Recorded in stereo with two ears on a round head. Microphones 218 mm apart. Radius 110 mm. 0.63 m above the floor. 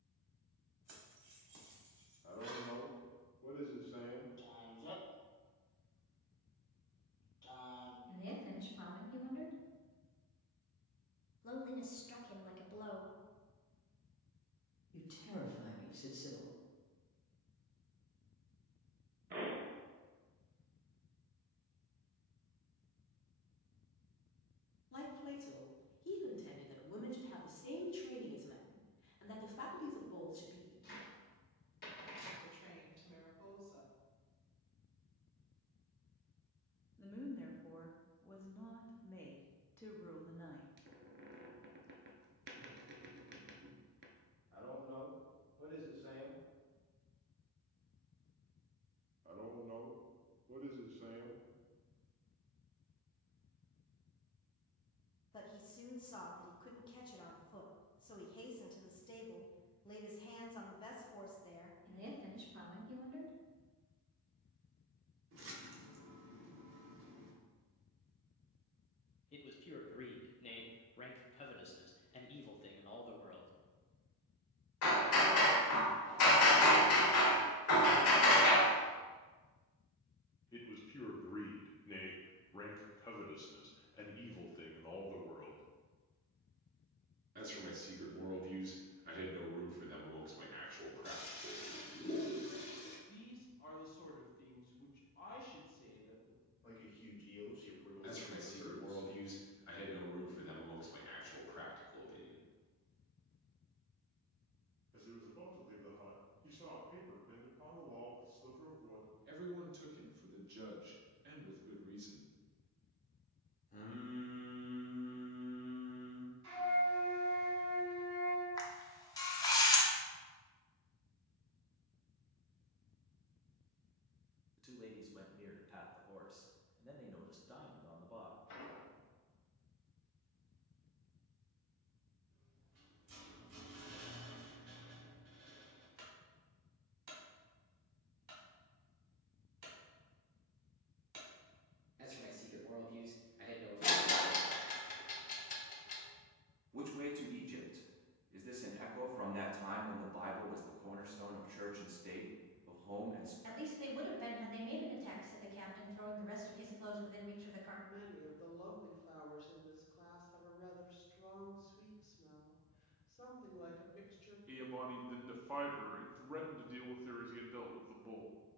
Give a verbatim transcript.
I don't know. What is it saying? Time's up. Time. Have they finished plowing, he wondered? Loneliness struck him like a blow. You terrify me, said Sybil. Like Plato, he contended that women should have the same training as men, and that the faculties of both should be portraying Mariposa. The moon, therefore, was not made to rule the night. I don't know. What is it saying? I don't know. What is it saying? But he soon saw that he couldn't catch it on foot, so he hastened to the stable, laid his hands on the best horse there. Have they finished plowing, he wondered? It was pure greed, nay, rank covetousness, an evil thing in all the world. It was pure greed, nay, rank covetousness, an evil thing in all the world. As for my secret moral views, I had no room for them amongst my actual practical. These are the sort of things which I should say that the... Like a Hugh Geos, you approve of. As for my secret moral views, I had no room for them amongst my actual practical opinion. As he was about to leave the hut, he saw a paper pinned upon the wall with a sliver of wood. Everyone took him for the judge, and with good reason. Hmm. The two ladies went near to pat the horse, and then they noticed Diamond on the bottom. As for my secret moral views, I had no... Which way to Egypt? Is this an echo from that time when the Bible was the cornerstone of church and state, of home and... At least they would have been had they made an attack, said the captain, throwing the rest of his clothes within reach of the cart. Many of the lovely flowers in this class have a rather strong, sweet smell. Something like a mixture... He embodied the defied her and threatened to deal with her as he had dealt with the bull.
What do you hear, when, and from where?
0.9 s keys jangling: 60° right (ahead or behind), 1.1 m; by 2.7 s 45° right (ahead or behind), 1.7 m
2.2 s a man speaking: 45° left (ahead or behind), 1.6 m
4.4 s a man speaking: 15° left (ahead or behind), 0.9 m
8.1 s a woman speaking: 60° left (ahead or behind), 1.7 m
11.4 s a woman speaking: 35° left (ahead or behind), 0.7 m
14.9 s a man speaking: 60° left (ahead or behind), 1.9 m
19.3 s a pop: 35° right (ahead or behind), 1.1 m
24.9 s a woman speaking: 50° left (ahead or behind), 1.1 m
30.8 s a cupboard door: 40° left (ahead or behind), 1.5 m
32.4 s a woman speaking: 60° right (ahead or behind), 2.0 m
37.0 s a woman speaking: 10° left (ahead or behind), 0.6 m
40.8 s a squeak: 45° right (ahead or behind), 0.7 m
44.5 s a man speaking: 65° right (ahead or behind), 1.9 m
49.2 s a man speaking: 25° right (ahead or behind), 0.6 m
55.3 s a woman speaking: 20° left (ahead or behind), 0.7 m
61.9 s a woman speaking: 50° right (ahead or behind), 1.7 m
65.3 s a splash: 50° right (ahead or behind), 0.8 m
69.3 s a man speaking: 25° left (ahead or behind), 0.5 m
74.8 s hammering: 60° left (ahead or behind), 1.3 m
80.5 s a man speaking: 15° left (ahead or behind), 0.5 m
87.3 s a man speaking: 35° right (ahead or behind), 1.4 m
91.0 s a toilet flushing: 25° left (ahead or behind), 0.9 m
93.1 s a man speaking: 35° left (ahead or behind), 0.8 m
96.6 s a man speaking: 35° left (ahead or behind), 1.6 m
98.0 s a man speaking: 70° left (ahead or behind), 1.7 m
104.9 s a man speaking: 20° right (ahead or behind), 1.2 m
109.3 s a man speaking: 40° right (ahead or behind), 1.1 m
113.7 s singing: 30° left (ahead or behind), 0.7 m
116.4 s a flute: 70° right (ahead or behind), 1.8 m
118.6 s a camera shutter: 15° left (ahead or behind), 0.6 m
124.6 s a man speaking: centre (ahead or behind), 0.6 m
128.5 s an explosion: 75° left (ahead or behind), 1.4 m
132.3 s a rattle: 70° right (ahead or behind), 2.0 m
136.0 s a clunk: 80° right, 1.7 m
142.0 s a man speaking: 35° right (ahead or behind), 0.7 m
143.8 s a rattle: 30° left (ahead or behind), 0.6 m
146.7 s a man speaking: 35° right (ahead or behind), 0.7 m
153.4 s a woman speaking: 65° right (ahead or behind), 1.4 m
157.9 s a woman speaking: 30° left (ahead or behind), 1.2 m
164.5 s a man speaking: 5° right (ahead or behind), 0.6 m